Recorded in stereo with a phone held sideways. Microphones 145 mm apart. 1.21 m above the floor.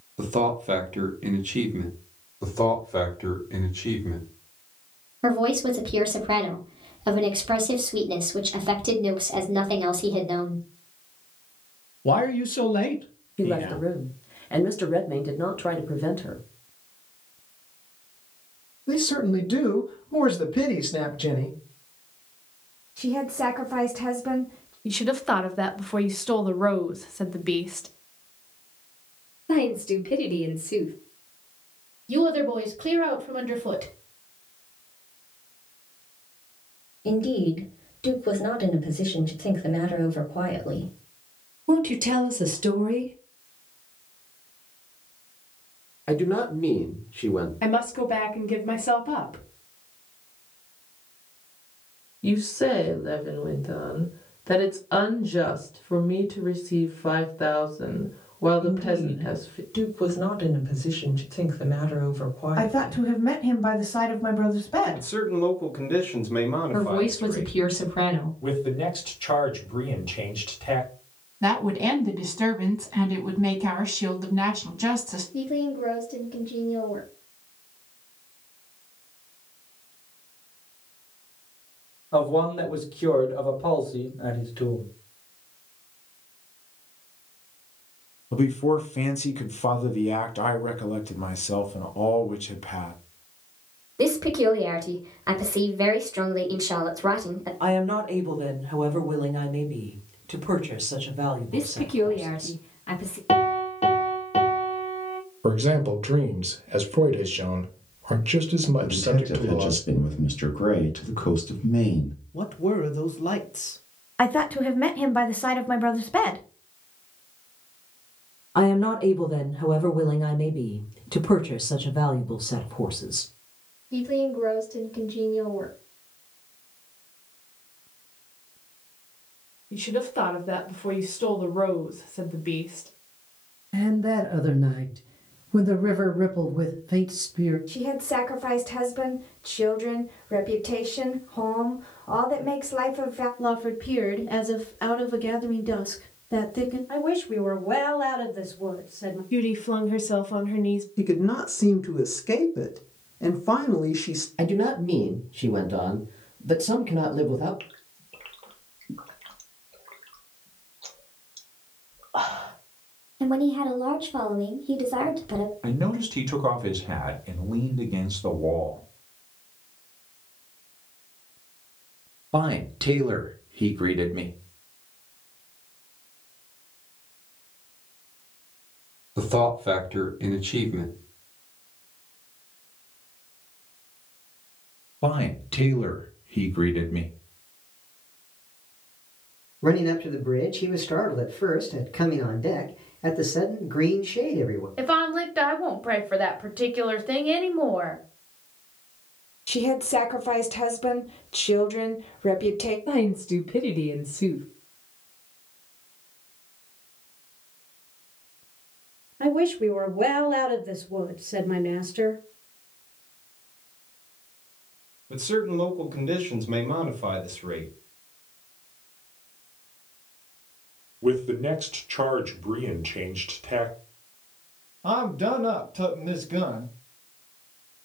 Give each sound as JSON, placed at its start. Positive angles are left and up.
{"t": 0.2, "sound": "a man speaking", "side_deg": -60, "distance_m": 0.8}
{"t": 2.4, "sound": "a man speaking", "side_deg": 25, "distance_m": 1.4}
{"t": 5.2, "sound": "a woman speaking", "side_deg": -35, "distance_m": 1.0}
{"t": 12.1, "sound": "a man speaking", "side_deg": 70, "distance_m": 0.7}
{"t": 13.4, "sound": "a woman speaking", "side_deg": 15, "distance_m": 1.0}
{"t": 18.9, "sound": "a man speaking", "side_deg": 35, "distance_m": 1.1}
{"t": 23.0, "sound": "a woman speaking", "side_deg": -10, "distance_m": 0.7}
{"t": 24.9, "sound": "a woman speaking", "side_deg": 0, "distance_m": 0.6}
{"t": 29.5, "sound": "a woman speaking", "side_deg": 70, "distance_m": 1.1}
{"t": 32.1, "sound": "a woman speaking", "side_deg": -60, "distance_m": 1.1}
{"t": 37.0, "sound": "a woman speaking", "side_deg": 75, "distance_m": 1.3}
{"t": 41.7, "sound": "a woman speaking", "side_deg": -65, "distance_m": 0.9}
{"t": 46.1, "sound": "a man speaking", "side_deg": 10, "distance_m": 1.2}
{"t": 47.6, "sound": "a woman speaking", "side_deg": 65, "distance_m": 1.1}
{"t": 52.2, "sound": "a woman speaking", "side_deg": 20, "distance_m": 1.7}
{"t": 58.6, "sound": "a woman speaking", "side_deg": 20, "distance_m": 1.6}
{"t": 62.6, "sound": "a woman speaking", "side_deg": 25, "distance_m": 1.8}
{"t": 64.9, "sound": "a man speaking", "side_deg": 15, "distance_m": 1.1}
{"t": 66.7, "sound": "a woman speaking", "side_deg": 35, "distance_m": 1.6}
{"t": 68.4, "sound": "a man speaking", "side_deg": 35, "distance_m": 1.6}
{"t": 71.4, "sound": "a woman speaking", "side_deg": -20, "distance_m": 1.2}
{"t": 75.3, "sound": "a woman speaking", "side_deg": 70, "distance_m": 0.9}
{"t": 82.1, "sound": "a man speaking", "side_deg": 30, "distance_m": 1.7}
{"t": 88.3, "sound": "a man speaking", "side_deg": 50, "distance_m": 0.6}
{"t": 94.0, "sound": "a woman speaking", "side_deg": -25, "distance_m": 1.0}
{"t": 97.6, "sound": "a woman speaking", "side_deg": -55, "distance_m": 1.1}
{"t": 101.5, "sound": "a woman speaking", "side_deg": 45, "distance_m": 1.5}
{"t": 103.3, "sound": "a piano", "side_deg": 50, "distance_m": 0.6}
{"t": 105.4, "sound": "a man speaking", "side_deg": -50, "distance_m": 0.8}
{"t": 108.8, "sound": "a man speaking", "side_deg": 60, "distance_m": 1.0}
{"t": 112.3, "sound": "a man speaking", "side_deg": 55, "distance_m": 0.7}
{"t": 114.2, "sound": "a woman speaking", "side_deg": 10, "distance_m": 0.6}
{"t": 118.5, "sound": "a woman speaking", "side_deg": 30, "distance_m": 0.8}
{"t": 123.9, "sound": "a woman speaking", "side_deg": 20, "distance_m": 1.7}
{"t": 129.7, "sound": "a woman speaking", "side_deg": 60, "distance_m": 0.8}
{"t": 133.7, "sound": "a man speaking", "side_deg": -25, "distance_m": 0.7}
{"t": 137.7, "sound": "a woman speaking", "side_deg": 20, "distance_m": 1.6}
{"t": 143.4, "sound": "a woman speaking", "side_deg": 10, "distance_m": 1.2}
{"t": 146.9, "sound": "a woman speaking", "side_deg": 15, "distance_m": 1.6}
{"t": 149.3, "sound": "a woman speaking", "side_deg": 55, "distance_m": 0.6}
{"t": 151.0, "sound": "a woman speaking", "side_deg": 20, "distance_m": 0.8}
{"t": 154.4, "sound": "a man speaking", "side_deg": -55, "distance_m": 1.5}
{"t": 157.6, "sound": "a gasp", "side_deg": -45, "distance_m": 0.7}
{"t": 163.2, "sound": "a woman speaking", "side_deg": -35, "distance_m": 1.0}
{"t": 165.6, "sound": "a man speaking", "side_deg": -30, "distance_m": 0.9}
{"t": 172.3, "sound": "a man speaking", "side_deg": -35, "distance_m": 0.7}
{"t": 179.2, "sound": "a man speaking", "side_deg": -40, "distance_m": 1.3}
{"t": 185.0, "sound": "a man speaking", "side_deg": 45, "distance_m": 0.9}
{"t": 189.6, "sound": "a man speaking", "side_deg": 30, "distance_m": 1.8}
{"t": 194.8, "sound": "a woman speaking", "side_deg": -10, "distance_m": 0.9}
{"t": 199.5, "sound": "a woman speaking", "side_deg": 45, "distance_m": 0.7}
{"t": 202.9, "sound": "a woman speaking", "side_deg": 55, "distance_m": 1.0}
{"t": 209.2, "sound": "a woman speaking", "side_deg": -75, "distance_m": 0.7}
{"t": 215.1, "sound": "a man speaking", "side_deg": -60, "distance_m": 1.0}
{"t": 221.0, "sound": "a man speaking", "side_deg": -55, "distance_m": 0.9}
{"t": 224.8, "sound": "a man speaking", "side_deg": -60, "distance_m": 1.1}